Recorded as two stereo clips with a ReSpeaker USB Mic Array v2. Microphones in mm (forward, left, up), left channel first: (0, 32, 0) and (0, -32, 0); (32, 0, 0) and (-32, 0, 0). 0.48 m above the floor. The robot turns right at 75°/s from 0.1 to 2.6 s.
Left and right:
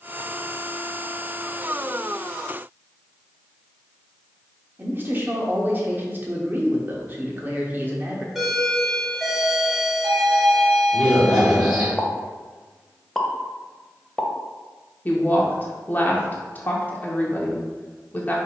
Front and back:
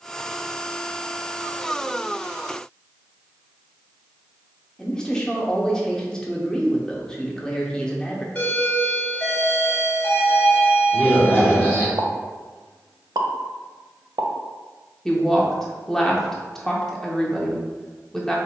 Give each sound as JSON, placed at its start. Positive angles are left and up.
{"t": 4.8, "sound": "a man speaking", "azimuth_deg": -65, "distance_m": 0.8}
{"t": 8.3, "sound": "a doorbell", "azimuth_deg": -10, "distance_m": 1.5}
{"t": 12.0, "sound": "a pop", "azimuth_deg": 170, "distance_m": 0.5}
{"t": 15.1, "sound": "a woman speaking", "azimuth_deg": 75, "distance_m": 0.8}